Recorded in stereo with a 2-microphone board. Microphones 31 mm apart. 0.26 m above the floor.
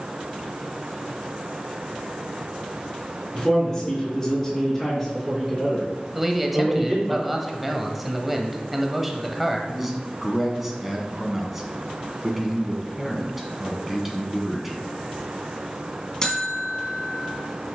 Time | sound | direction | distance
3.4 | a man speaking | 15° left (ahead or behind) | 2.5 m
6.2 | a man speaking | 5° right (ahead or behind) | 0.9 m
9.7 | a man speaking | 10° right (ahead or behind) | 1.8 m
16.2 | a buzzer | 15° left (ahead or behind) | 1.9 m